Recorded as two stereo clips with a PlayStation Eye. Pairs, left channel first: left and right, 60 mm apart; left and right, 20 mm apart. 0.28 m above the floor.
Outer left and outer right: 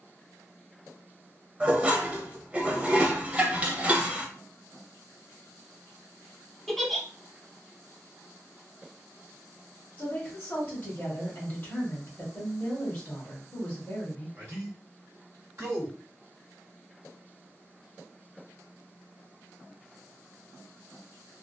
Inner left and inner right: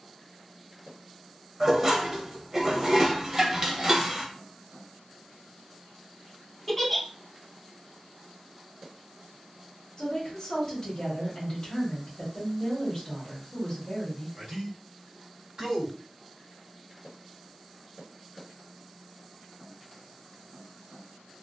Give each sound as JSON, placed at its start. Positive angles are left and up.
{"t": 1.6, "sound": "dishes clattering", "side_deg": -20, "distance_m": 0.6}
{"t": 6.7, "sound": "a giggle", "side_deg": 5, "distance_m": 0.6}
{"t": 10.0, "sound": "a woman speaking", "side_deg": 25, "distance_m": 1.1}
{"t": 14.4, "sound": "a man speaking", "side_deg": -40, "distance_m": 1.8}